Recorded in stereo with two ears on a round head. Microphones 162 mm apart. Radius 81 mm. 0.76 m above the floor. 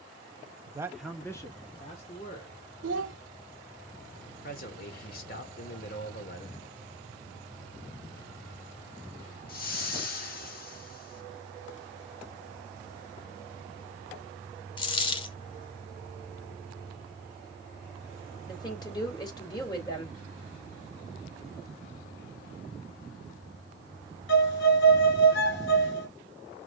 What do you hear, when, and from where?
0.7 s a man speaking: 25° right (ahead or behind), 1.0 m; by 2.6 s 40° left (ahead or behind), 2.5 m
2.8 s a child speaking: 75° right (ahead or behind), 0.9 m
4.4 s a man speaking: 55° left (ahead or behind), 2.5 m
9.5 s a whoosh: 55° left (ahead or behind), 1.7 m
14.8 s a dropped coin: 30° left (ahead or behind), 0.8 m
18.5 s a woman speaking: 25° left (ahead or behind), 3 m
24.3 s a violin: 70° left (ahead or behind), 1.7 m